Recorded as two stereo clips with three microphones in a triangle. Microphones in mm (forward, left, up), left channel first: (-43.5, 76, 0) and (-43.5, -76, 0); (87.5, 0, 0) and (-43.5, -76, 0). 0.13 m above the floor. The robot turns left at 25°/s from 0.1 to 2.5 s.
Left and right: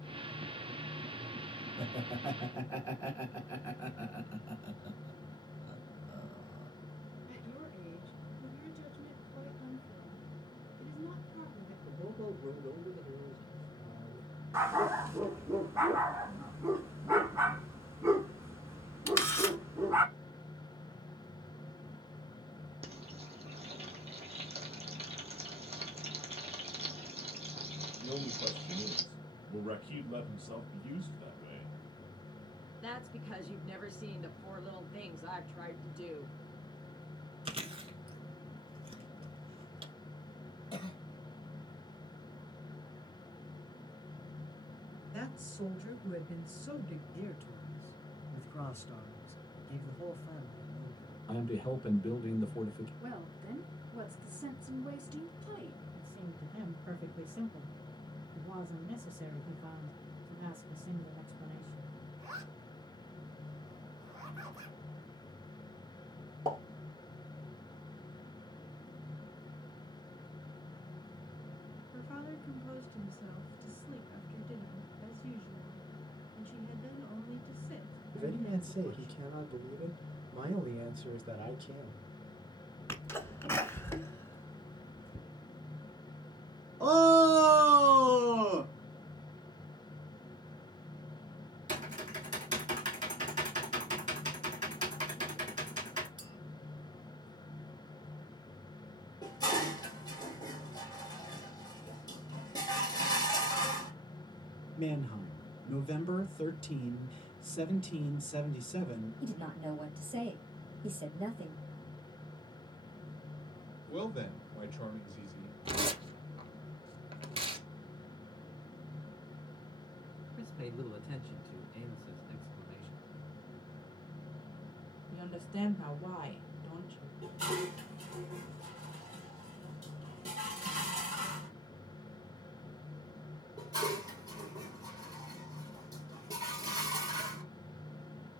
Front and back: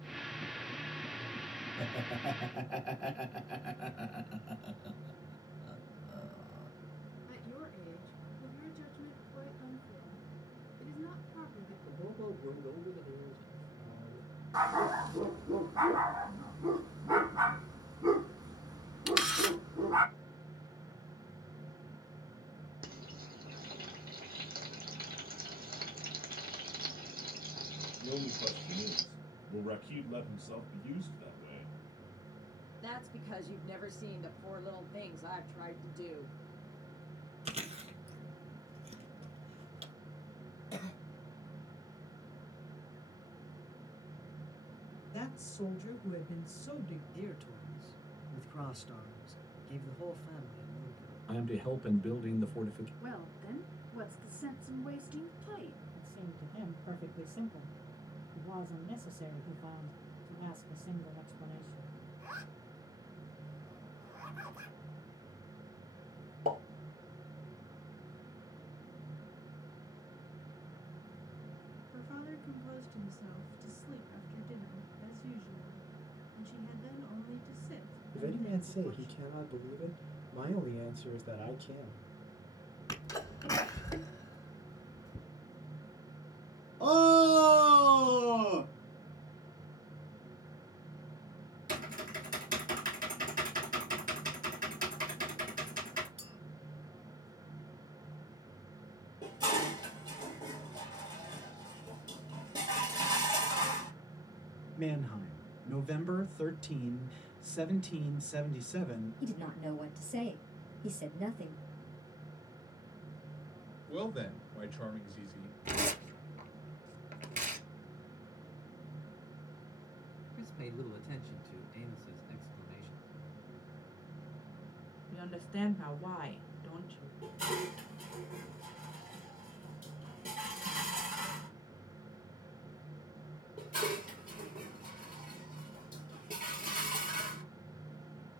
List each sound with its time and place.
1.8 s laughter: 135° left, 1.5 m; by 6.7 s 120° left, 1.5 m
7.3 s a woman speaking: 105° left, 2 m
11.8 s a man speaking: 150° right, 2 m
14.5 s a dog barking: 135° right, 0.6 m
19.1 s a camera shutter: 130° left, 1.1 m
22.8 s frying: 140° right, 1.2 m
28.0 s a man speaking: 135° right, 2.5 m
32.8 s a woman speaking: 165° right, 1.1 m
37.5 s chewing: 125° right, 0.8 m
40.7 s a cough: 75° left, 1.2 m
45.1 s a woman speaking: 15° left, 1.3 m
47.1 s a man speaking: 120° left, 1.1 m
51.3 s a man speaking: 120° left, 1.3 m
53.0 s a woman speaking: 80° right, 1.7 m
56.0 s a man speaking: 160° right, 1.4 m
62.2 s a zipper: 120° right, 1.6 m
66.5 s a pop: 155° right, 2.5 m
71.9 s a woman speaking: 155° left, 1.6 m
78.1 s a man speaking: 125° right, 1.5 m
82.9 s a sneeze: 45° left, 1.1 m
86.8 s a shout: 155° right, 1.2 m
91.7 s typing on a keyboard: 130° right, 2.5 m
96.2 s a clink: 130° right, 1.5 m
99.2 s dishes clattering: 155° left, 1.7 m
104.8 s a man speaking: 130° left, 1.5 m
109.2 s a woman speaking: 145° right, 2.5 m
113.9 s a man speaking: 125° left, 2.0 m
115.7 s tearing paper: 135° right, 0.8 m
120.4 s a man speaking: 155° right, 1.5 m
125.1 s a woman speaking: 105° left, 1.3 m
127.2 s dishes clattering: 130° right, 2.5 m
133.6 s dishes clattering: 155° right, 2 m